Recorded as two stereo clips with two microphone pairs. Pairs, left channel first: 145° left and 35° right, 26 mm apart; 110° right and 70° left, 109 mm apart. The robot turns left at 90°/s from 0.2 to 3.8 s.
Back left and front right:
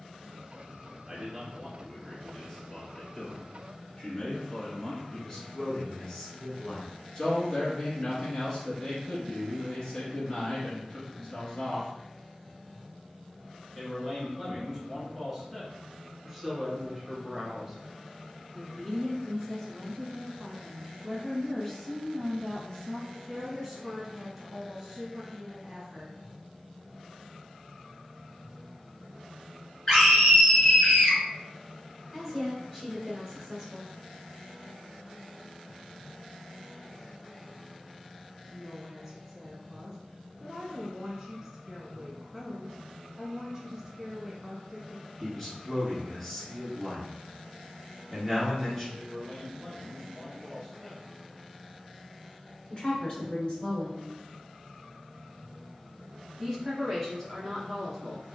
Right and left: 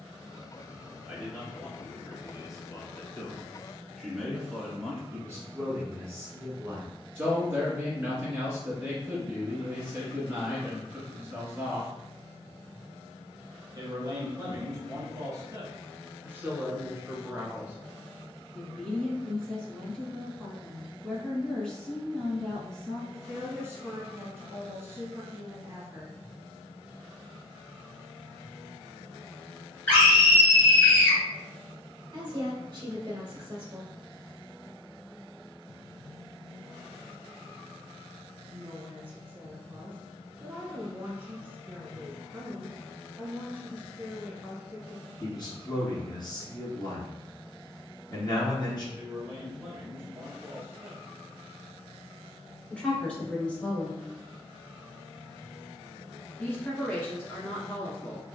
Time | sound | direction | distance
1.1 | a man speaking | straight ahead | 1.2 m
3.1 | a man speaking | 140° right | 1.3 m
5.1 | a man speaking | 90° left | 1.1 m
7.2 | a man speaking | 115° left | 1.2 m
13.8 | a man speaking | 55° left | 1.2 m
16.2 | a woman speaking | 45° left | 1.1 m
18.5 | a woman speaking | straight behind | 1.1 m
23.1 | a woman speaking | 40° left | 1.5 m
29.9 | a scream | 165° right | 1.9 m
32.1 | a woman speaking | 80° left | 1.6 m
38.5 | a woman speaking | 25° left | 1.1 m
45.2 | a man speaking | 135° right | 1.4 m
49.0 | a man speaking | 95° left | 1.3 m
52.7 | a woman speaking | straight behind | 1.3 m
56.4 | a woman speaking | 145° right | 1.2 m